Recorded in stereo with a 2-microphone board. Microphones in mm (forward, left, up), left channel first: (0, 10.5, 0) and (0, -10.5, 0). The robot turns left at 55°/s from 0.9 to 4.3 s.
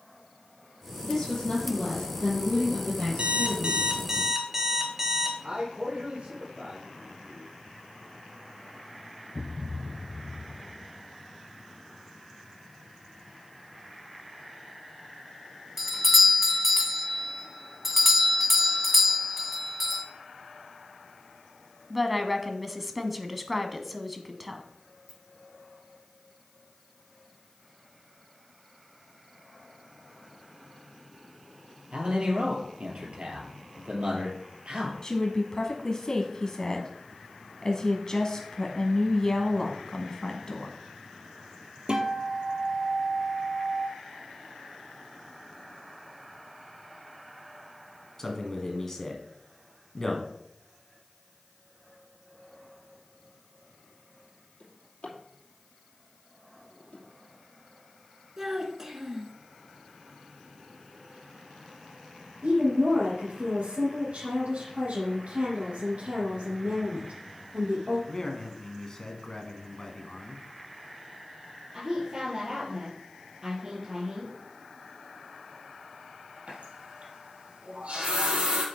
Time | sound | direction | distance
1.1 | a woman speaking | 170° left | 5.5 m
3.2 | an alarm clock | 100° right | 1.8 m
5.4 | a man speaking | 50° right (ahead or behind) | 3.5 m
9.3 | a thud | 15° right (ahead or behind) | 1.1 m
15.8 | a doorbell | 10° right (ahead or behind) | 1.5 m
21.9 | a woman speaking | 5° right (ahead or behind) | 1.1 m
25.1 | a ringtone | 50° right (ahead or behind) | 5.5 m
31.9 | a man speaking | 60° right (ahead or behind) | 3.5 m
35.0 | a woman speaking | 25° left (ahead or behind) | 1.2 m
41.9 | a guitar | 40° right (ahead or behind) | 1.5 m
48.2 | a man speaking | 20° left (ahead or behind) | 1.5 m
54.6 | a drawer | 75° left (ahead or behind) | 2.5 m
58.4 | a child speaking | 20° right (ahead or behind) | 1.7 m
62.4 | a woman speaking | 65° right (ahead or behind) | 4.5 m
68.1 | a man speaking | 25° left (ahead or behind) | 1.4 m
71.7 | a woman speaking | 25° right (ahead or behind) | 4 m
76.5 | a running tap | 75° right (ahead or behind) | 3.5 m